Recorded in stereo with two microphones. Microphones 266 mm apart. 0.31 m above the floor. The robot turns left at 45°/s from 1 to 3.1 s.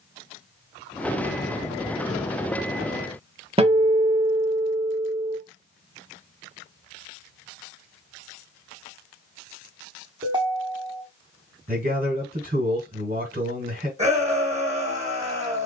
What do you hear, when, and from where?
3.6 s a guitar: 20° right (ahead or behind), 0.8 m
10.2 s a ringtone: 15° right (ahead or behind), 1.7 m
11.7 s a man speaking: 35° right (ahead or behind), 2.5 m
14.0 s a shout: 30° right (ahead or behind), 2.5 m